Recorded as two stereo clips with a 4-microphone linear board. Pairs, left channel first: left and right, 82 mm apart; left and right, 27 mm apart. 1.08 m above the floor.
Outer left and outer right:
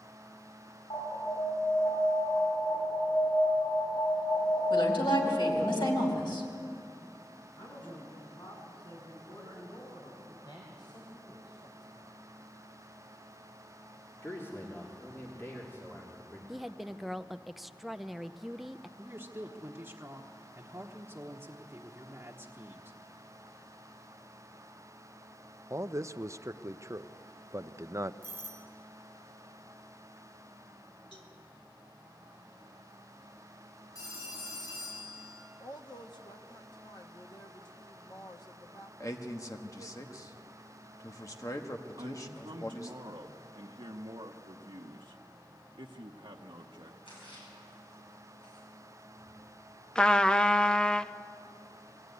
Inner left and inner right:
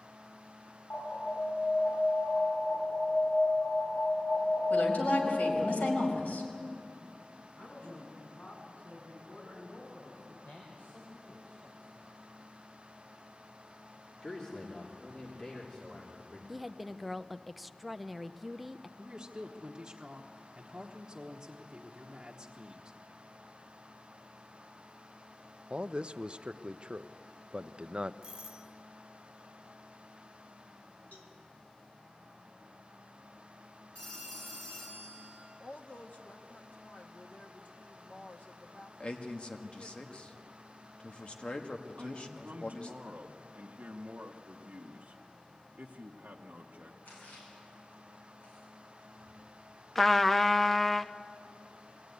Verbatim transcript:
We learn telegraphy in the same office. Curiously enough, only a day or so after he had been a girl of extraordinary beauty, and we are still twenty strong, and heart and soul in sympathy with your mad schemes. All this was strictly true, but it did not. eighteen seventy-six, to frustrate repetition of what is tomorrow and hear more of the views, if you have no objection.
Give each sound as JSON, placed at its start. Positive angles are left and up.
{"t": 0.9, "sound": "an alarm", "side_deg": 85, "distance_m": 10.0}
{"t": 4.7, "sound": "a woman speaking", "side_deg": 75, "distance_m": 4.5}
{"t": 7.5, "sound": "a man speaking", "side_deg": 80, "distance_m": 8.5}
{"t": 10.4, "sound": "a man speaking", "side_deg": 65, "distance_m": 4.0}
{"t": 14.2, "sound": "a man speaking", "side_deg": 30, "distance_m": 3.0}
{"t": 16.5, "sound": "a woman speaking", "side_deg": 0, "distance_m": 0.5}
{"t": 19.0, "sound": "a woman speaking", "side_deg": -30, "distance_m": 1.2}
{"t": 25.7, "sound": "a man speaking", "side_deg": -35, "distance_m": 0.5}
{"t": 28.2, "sound": "a doorbell", "side_deg": -20, "distance_m": 1.9}
{"t": 31.1, "sound": "a cowbell", "side_deg": 80, "distance_m": 3.0}
{"t": 34.0, "sound": "a phone ringing", "side_deg": 50, "distance_m": 9.0}
{"t": 35.6, "sound": "a woman speaking", "side_deg": 65, "distance_m": 1.5}
{"t": 39.0, "sound": "a man speaking", "side_deg": 45, "distance_m": 1.5}
{"t": 42.0, "sound": "a man speaking", "side_deg": -85, "distance_m": 1.0}
{"t": 47.0, "sound": "a splash", "side_deg": 80, "distance_m": 9.5}
{"t": 50.0, "sound": "a trumpet", "side_deg": 10, "distance_m": 0.5}